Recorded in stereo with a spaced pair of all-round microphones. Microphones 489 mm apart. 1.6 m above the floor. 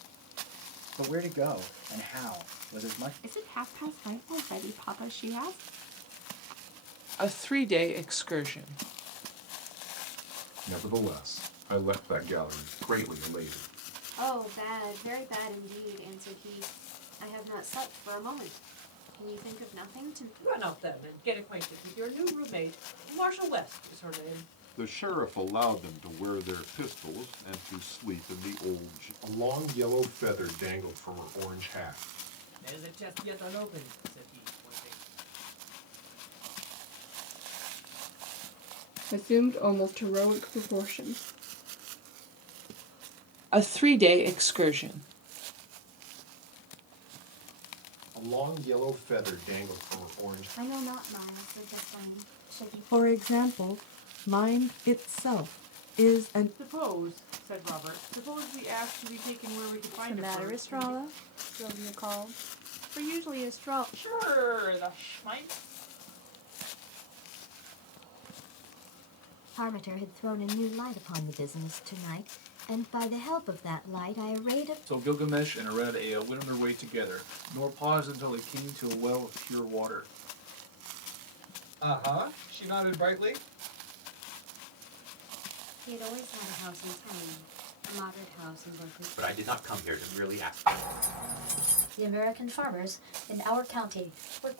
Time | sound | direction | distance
1.0 | a man speaking | 65° right (ahead or behind) | 1.0 m
3.2 | a woman speaking | 35° right (ahead or behind) | 0.7 m
7.2 | a woman speaking | centre (ahead or behind) | 0.6 m
10.7 | a man speaking | 45° right (ahead or behind) | 1.3 m
14.2 | a woman speaking | 45° right (ahead or behind) | 1.0 m
20.4 | a woman speaking | 80° right | 1.7 m
24.8 | a man speaking | 40° left (ahead or behind) | 0.7 m
29.2 | a man speaking | 65° right (ahead or behind) | 1.6 m
32.6 | a man speaking | 30° right (ahead or behind) | 1.1 m
39.1 | a woman speaking | 20° left (ahead or behind) | 0.6 m
43.5 | a woman speaking | 15° right (ahead or behind) | 0.6 m
48.1 | a man speaking | 70° right (ahead or behind) | 2 m
50.6 | a woman speaking | 80° right | 1.8 m
52.9 | a woman speaking | 40° left (ahead or behind) | 0.6 m
56.6 | a woman speaking | 40° right (ahead or behind) | 0.9 m
59.9 | a woman speaking | 5° right (ahead or behind) | 0.6 m
64.0 | a woman speaking | 85° right | 1.8 m
69.6 | a woman speaking | 40° left (ahead or behind) | 0.5 m
74.9 | a man speaking | 80° right | 1.2 m
81.8 | a woman speaking | 80° right | 2.5 m
85.9 | a woman speaking | 80° right | 2 m
89.2 | a man speaking | 60° right (ahead or behind) | 1.3 m
90.7 | a zipper | 75° right (ahead or behind) | 2 m
92.0 | a woman speaking | 60° right (ahead or behind) | 1.3 m